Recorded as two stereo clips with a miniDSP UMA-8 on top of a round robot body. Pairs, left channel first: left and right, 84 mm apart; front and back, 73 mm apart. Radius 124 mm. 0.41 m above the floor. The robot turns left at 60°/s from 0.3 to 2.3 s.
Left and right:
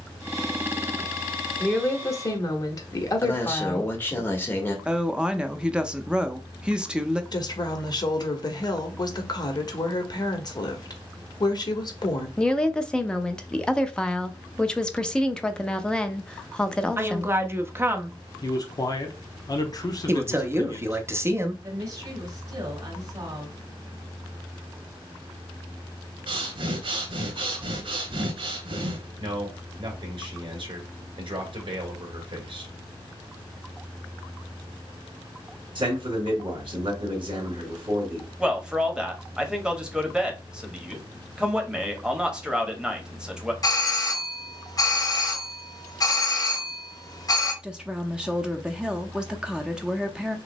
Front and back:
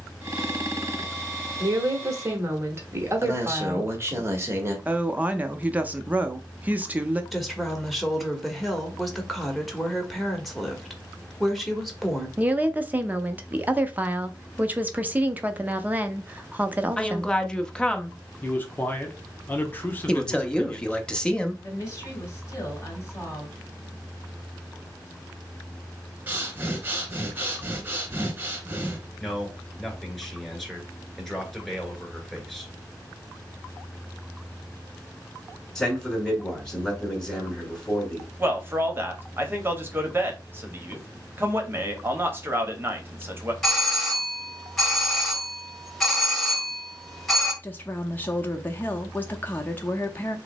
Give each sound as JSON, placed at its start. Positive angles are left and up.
{"t": 1.6, "sound": "a woman speaking", "azimuth_deg": 170, "distance_m": 1.4}
{"t": 3.2, "sound": "a man speaking", "azimuth_deg": 145, "distance_m": 1.4}
{"t": 4.8, "sound": "a woman speaking", "azimuth_deg": -155, "distance_m": 0.8}
{"t": 7.3, "sound": "a woman speaking", "azimuth_deg": 90, "distance_m": 1.4}
{"t": 12.4, "sound": "a woman speaking", "azimuth_deg": 155, "distance_m": 0.8}
{"t": 17.0, "sound": "a woman speaking", "azimuth_deg": -70, "distance_m": 1.0}
{"t": 18.4, "sound": "a man speaking", "azimuth_deg": 60, "distance_m": 1.2}
{"t": 20.1, "sound": "a man speaking", "azimuth_deg": -70, "distance_m": 1.0}
{"t": 21.6, "sound": "a woman speaking", "azimuth_deg": -50, "distance_m": 3.0}
{"t": 26.3, "sound": "breathing", "azimuth_deg": -115, "distance_m": 1.0}
{"t": 29.2, "sound": "a man speaking", "azimuth_deg": -85, "distance_m": 2.5}
{"t": 35.8, "sound": "a man speaking", "azimuth_deg": -80, "distance_m": 2.5}
{"t": 38.4, "sound": "a man speaking", "azimuth_deg": -160, "distance_m": 1.4}
{"t": 43.6, "sound": "a doorbell", "azimuth_deg": 85, "distance_m": 1.6}
{"t": 47.6, "sound": "a woman speaking", "azimuth_deg": -20, "distance_m": 0.9}